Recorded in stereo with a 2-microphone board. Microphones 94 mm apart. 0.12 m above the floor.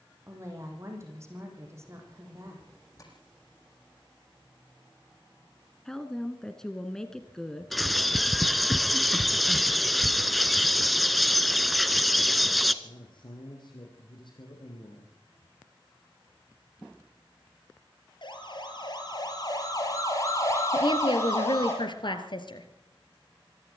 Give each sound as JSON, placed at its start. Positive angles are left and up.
{"t": 0.3, "sound": "a woman speaking", "side_deg": -30, "distance_m": 6.0}
{"t": 3.0, "sound": "tapping", "side_deg": 40, "distance_m": 7.5}
{"t": 5.8, "sound": "a woman speaking", "side_deg": 5, "distance_m": 1.1}
{"t": 7.7, "sound": "a bird", "side_deg": 0, "distance_m": 1.0}
{"t": 12.8, "sound": "a man speaking", "side_deg": 55, "distance_m": 4.5}
{"t": 18.2, "sound": "a siren", "side_deg": 55, "distance_m": 4.0}
{"t": 20.7, "sound": "a woman speaking", "side_deg": 55, "distance_m": 2.5}